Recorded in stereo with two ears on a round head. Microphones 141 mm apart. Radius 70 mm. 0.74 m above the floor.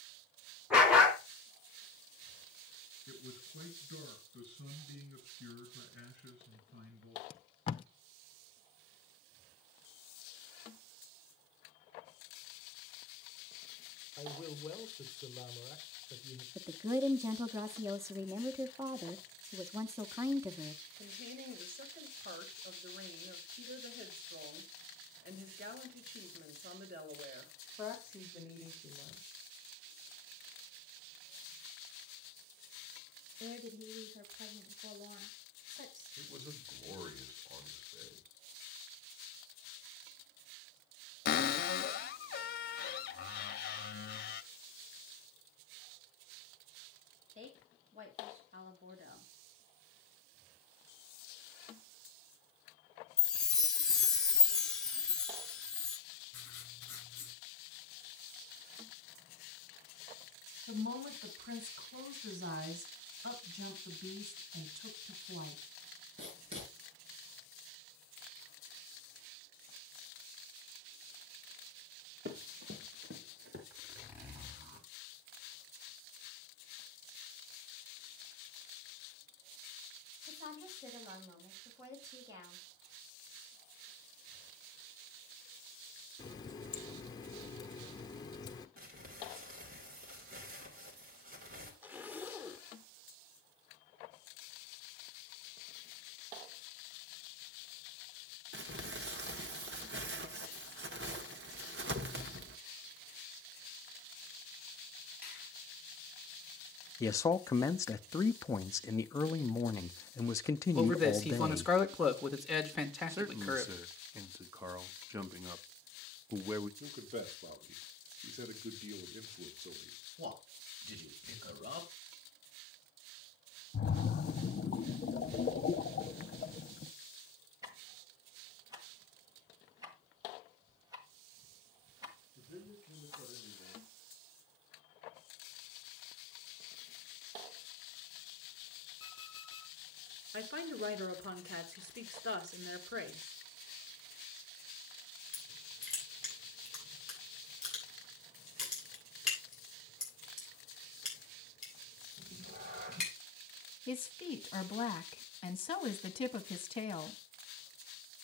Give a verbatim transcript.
It was quite dark, the sun being obscured by ashes and pine boles. I will well, said Sir Lamorak, that you have... But the good and gentle Graciosa remembered her father, who was once so kind to her. Containing the second part of the reign of Peter the Headstrong and his gallant achievements on the Delaware. Perhaps he's been eating too much. Where did he leave her pregnant and forlorn? Such... It was a glorious August day. Steak, whitefish a la Bordeaux. The moment the prince closed his eyes, up jumped the beast and took to flight. Cassandra stood a long moment before the two gowns. The assault commenced at three points in the early morning and was continued Over this, all he flung a scarlet cloak with its edge fantastically Certainly, curved. Sir, answered Carl, jumping up. But where would you confess, Bobby? He's had a good deal of influence over you. What? Did you pick her up? I find a writer upon cats who speaks thus in their praise. His feet are black, and so is the tip of his tail.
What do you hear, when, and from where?
0.7 s a dog barking: 5° right (ahead or behind), 4 m
3.1 s a man speaking: 75° right (ahead or behind), 7 m
7.3 s tape being pulled: 35° left (ahead or behind), 0.6 m
14.2 s a man speaking: 10° left (ahead or behind), 2 m
16.6 s a woman speaking: 20° right (ahead or behind), 0.8 m
21.0 s a woman speaking: 55° right (ahead or behind), 4 m
27.8 s a woman speaking: 10° right (ahead or behind), 3 m
33.4 s a woman speaking: 50° right (ahead or behind), 3.5 m
36.2 s a man speaking: 25° right (ahead or behind), 3.5 m
41.2 s a cupboard door: 60° left (ahead or behind), 0.8 m
47.4 s a woman speaking: 50° right (ahead or behind), 5 m
53.2 s a chime: 5° left (ahead or behind), 1.3 m
56.3 s writing: 15° left (ahead or behind), 4 m
60.7 s a woman speaking: 75° right (ahead or behind), 4 m
66.2 s writing: 35° right (ahead or behind), 6.5 m
72.2 s running footsteps: 65° right (ahead or behind), 3.5 m
73.7 s a zipper: 10° right (ahead or behind), 3.5 m
80.2 s a woman speaking: 20° right (ahead or behind), 4.5 m
86.2 s a running tap: 25° left (ahead or behind), 1.2 m
88.8 s crumpling: 60° right (ahead or behind), 2.5 m
91.8 s a zipper: 10° right (ahead or behind), 1.1 m
98.5 s crumpling: 80° right, 1.0 m
105.2 s a finger snap: 10° right (ahead or behind), 5.5 m
107.0 s a man speaking: 20° left (ahead or behind), 0.6 m
110.8 s a man speaking: centre (ahead or behind), 1.0 m
113.1 s a man speaking: 15° right (ahead or behind), 0.7 m
116.8 s a man speaking: 45° right (ahead or behind), 1.7 m
120.2 s a man speaking: 60° right (ahead or behind), 3.5 m
123.7 s a splash: 55° left (ahead or behind), 0.7 m
127.6 s ticking: 20° right (ahead or behind), 1.6 m
132.3 s a man speaking: 60° right (ahead or behind), 5 m
139.0 s an alarm clock: 25° left (ahead or behind), 5.5 m
140.3 s a woman speaking: 75° right (ahead or behind), 2 m
145.3 s crushing: 5° right (ahead or behind), 7.5 m
152.2 s a cat meowing: 50° right (ahead or behind), 1.2 m
153.9 s a woman speaking: 35° left (ahead or behind), 1.1 m